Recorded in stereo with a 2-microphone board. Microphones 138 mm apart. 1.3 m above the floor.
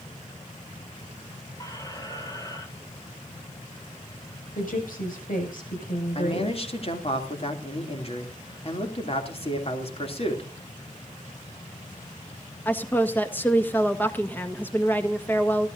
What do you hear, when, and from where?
1.6 s a squeak: 25° left (ahead or behind), 3 m
4.5 s a woman speaking: 80° left, 6.5 m
6.2 s a man speaking: 45° left (ahead or behind), 2.5 m
12.7 s a woman speaking: 15° left (ahead or behind), 1.5 m